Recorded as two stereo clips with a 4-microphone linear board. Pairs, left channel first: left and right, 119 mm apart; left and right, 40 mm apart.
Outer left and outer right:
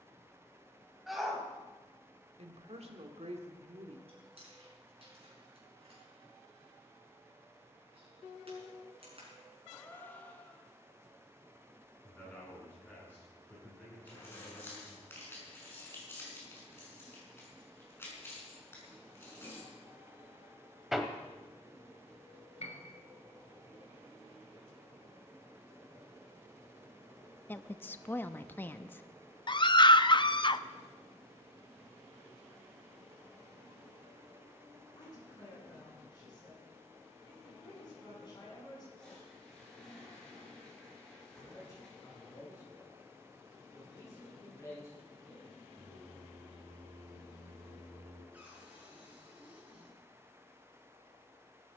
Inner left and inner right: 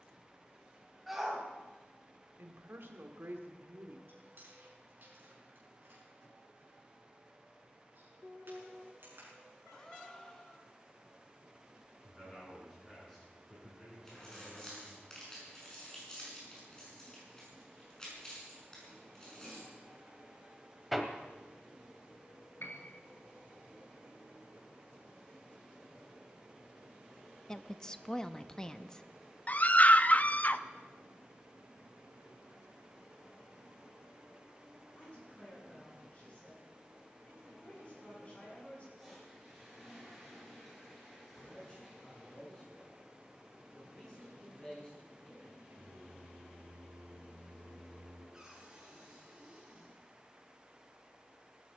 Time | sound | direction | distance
1.1 | a shout | centre (ahead or behind) | 3.5 m
2.4 | a woman speaking | 65° right (ahead or behind) | 2 m
4.1 | chewing | 55° right (ahead or behind) | 6 m
9.7 | a gasp | 15° left (ahead or behind) | 1.7 m
12.0 | a man speaking | 15° left (ahead or behind) | 10 m
14.1 | keys jangling | 20° left (ahead or behind) | 6 m
20.9 | hammering | centre (ahead or behind) | 1.4 m
22.6 | a piano | 65° left (ahead or behind) | 1.9 m
27.5 | a woman speaking | 15° left (ahead or behind) | 0.6 m
29.5 | a scream | 40° left (ahead or behind) | 0.6 m
35.0 | a woman speaking | 35° left (ahead or behind) | 7.5 m
39.0 | a toilet flushing | 5° left (ahead or behind) | 6 m
41.4 | a man speaking | 25° left (ahead or behind) | 6.5 m
45.7 | singing | 55° right (ahead or behind) | 5 m
48.3 | a cupboard door | 15° right (ahead or behind) | 5.5 m